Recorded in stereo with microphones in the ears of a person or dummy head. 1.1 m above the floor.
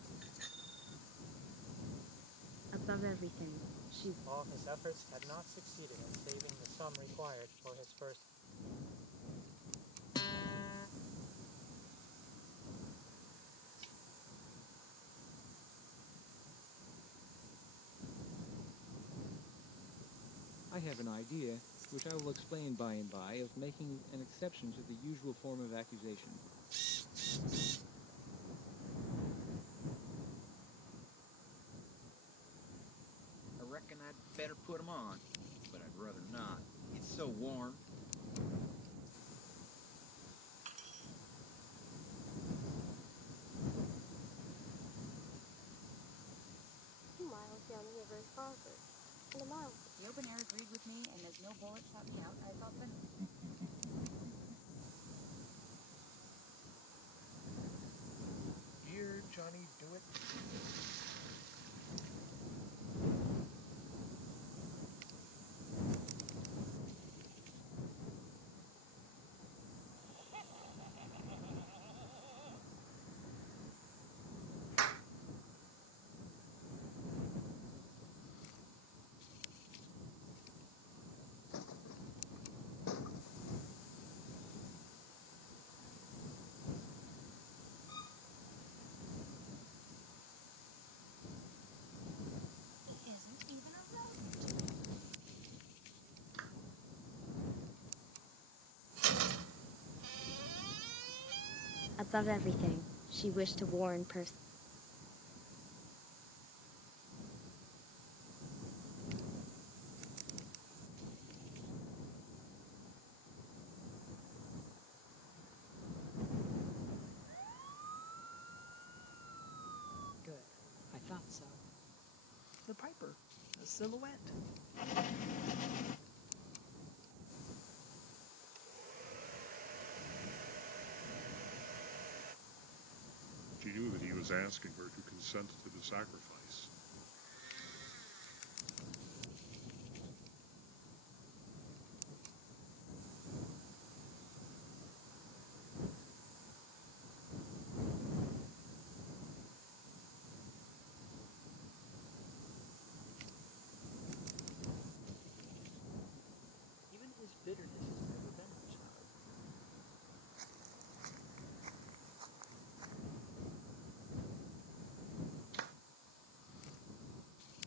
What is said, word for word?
Above everything, she... All his efforts had not succeeded at saving the sum required for his first... I have an idea, which I will explain by and by, of making an exception to the usual form of accusation. I reckon I'd better put 'em on, but I'd rather not. It's so warm. Two miles down the river is Barford. In a mile. The open air agreed with me, and as no bullet shot me out, I thought then... Dear Johnny Dewitt. Above everything, she wished to warn Percy. Good. I thought so. The Piper, a silhouette. She knew that he was asking her to consent to the sacrifice. Even his bitterness is a revenge.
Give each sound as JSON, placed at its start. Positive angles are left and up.
{"t": 0.2, "sound": "a bicycle bell", "side_deg": -5}
{"t": 2.7, "sound": "a woman speaking", "side_deg": -50}
{"t": 4.2, "sound": "a man speaking", "side_deg": -25}
{"t": 10.2, "sound": "a guitar", "side_deg": 20}
{"t": 13.8, "sound": "a snare drum", "side_deg": -25}
{"t": 20.7, "sound": "a man speaking", "side_deg": 25}
{"t": 26.7, "sound": "a drill", "side_deg": -50}
{"t": 33.6, "sound": "a man speaking", "side_deg": 15}
{"t": 40.6, "sound": "cutlery clinking", "side_deg": -40}
{"t": 47.2, "sound": "a woman speaking", "side_deg": 5}
{"t": 50.0, "sound": "a woman speaking", "side_deg": -20}
{"t": 53.0, "sound": "laughter", "side_deg": -20}
{"t": 58.8, "sound": "a man speaking", "side_deg": 45}
{"t": 60.1, "sound": "a splash", "side_deg": -55}
{"t": 70.0, "sound": "laughter", "side_deg": -35}
{"t": 74.8, "sound": "a clap", "side_deg": -80}
{"t": 81.5, "sound": "a thud", "side_deg": 80}
{"t": 87.9, "sound": "a violin", "side_deg": 20}
{"t": 92.9, "sound": "a woman speaking", "side_deg": -85}
{"t": 96.3, "sound": "a clap", "side_deg": -75}
{"t": 99.0, "sound": "a door slam", "side_deg": -80}
{"t": 102.0, "sound": "a woman speaking", "side_deg": 0}
{"t": 117.2, "sound": "a siren", "side_deg": -70}
{"t": 120.2, "sound": "a woman speaking", "side_deg": 5}
{"t": 122.7, "sound": "a woman speaking", "side_deg": 55}
{"t": 124.7, "sound": "writing", "side_deg": 35}
{"t": 128.6, "sound": "a hair dryer", "side_deg": -45}
{"t": 133.6, "sound": "a man speaking", "side_deg": -55}
{"t": 137.1, "sound": "a blender", "side_deg": -65}
{"t": 156.9, "sound": "a man speaking", "side_deg": 35}
{"t": 160.4, "sound": "footsteps", "side_deg": -50}
{"t": 165.5, "sound": "a clap", "side_deg": -50}